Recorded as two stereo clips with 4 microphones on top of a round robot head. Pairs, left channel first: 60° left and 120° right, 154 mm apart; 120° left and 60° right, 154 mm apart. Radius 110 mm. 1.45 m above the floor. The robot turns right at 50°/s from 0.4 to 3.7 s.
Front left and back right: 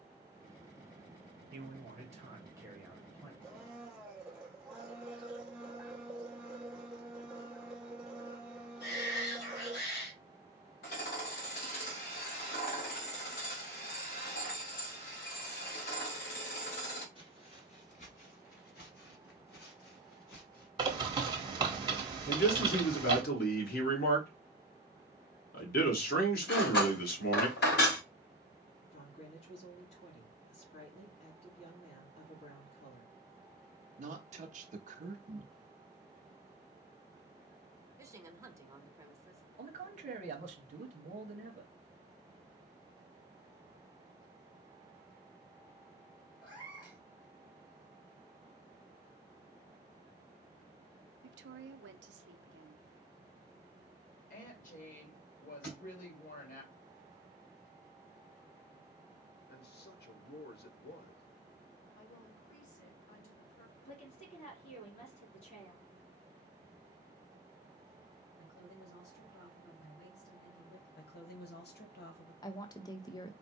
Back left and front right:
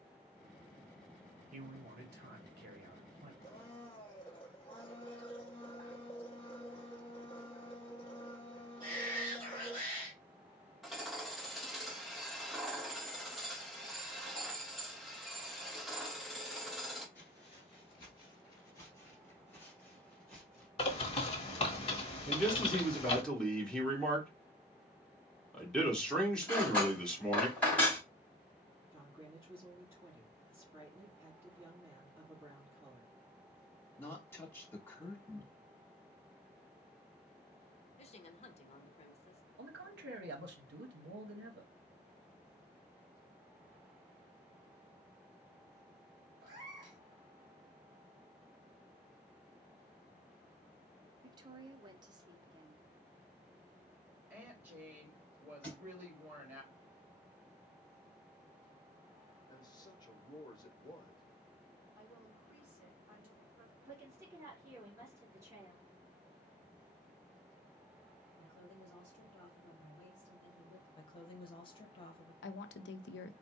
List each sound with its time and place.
1.5 s a man speaking: 100° right, 1.3 m; by 3.3 s 10° right, 1.3 m
3.4 s a blender: 140° left, 0.8 m; by 9.8 s 155° left, 0.8 m
8.8 s a shout: 45° left, 2 m
10.8 s hammering: 30° left, 2.5 m
17.1 s footsteps: 110° left, 1.6 m; by 20.7 s 35° left, 2.5 m
20.8 s a bird: 175° left, 0.9 m
22.3 s a man speaking: 35° left, 1.8 m
26.5 s cutlery clinking: 40° left, 2.5 m
28.9 s a woman speaking: 10° left, 2.5 m
34.0 s a woman speaking: 165° right, 0.6 m
38.0 s a woman speaking: 170° left, 0.8 m
39.6 s a man speaking: 75° right, 0.7 m
46.4 s a cat meowing: straight ahead, 1.1 m
51.2 s a woman speaking: 125° right, 0.6 m
54.3 s a woman speaking: 20° left, 1.9 m
55.6 s a thud: 40° left, 2.5 m
59.5 s a man speaking: 55° left, 1.2 m
62.0 s a woman speaking: 20° left, 2.5 m
63.8 s a woman speaking: 15° left, 3 m
68.4 s a woman speaking: 40° left, 2 m
71.0 s a woman speaking: 60° left, 1.3 m
72.4 s a woman speaking: 130° left, 0.6 m